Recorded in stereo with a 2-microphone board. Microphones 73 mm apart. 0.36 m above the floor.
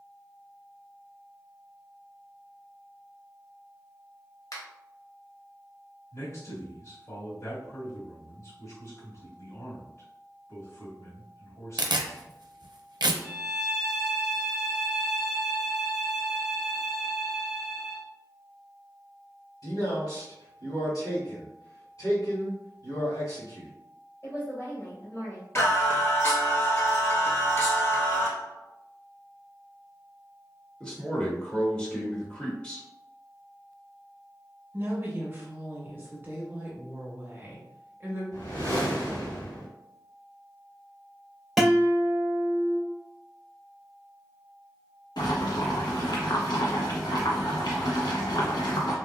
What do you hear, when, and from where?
4.5 s a finger snap: 50° left (ahead or behind), 1.0 m
6.1 s a man speaking: 40° left (ahead or behind), 1.9 m
11.8 s tearing paper: 75° right (ahead or behind), 0.5 m
13.2 s a violin: 5° right (ahead or behind), 0.9 m
19.6 s a man speaking: 55° left (ahead or behind), 1.7 m
24.2 s a woman speaking: 40° left (ahead or behind), 1.7 m
25.6 s singing: 40° left (ahead or behind), 1.0 m
30.8 s a man speaking: 15° left (ahead or behind), 1.0 m
34.7 s a woman speaking: 30° right (ahead or behind), 1.2 m
38.3 s a whoosh: 55° left (ahead or behind), 1.6 m
41.6 s a guitar: centre (ahead or behind), 1.4 m
45.2 s boiling: 75° left (ahead or behind), 1.0 m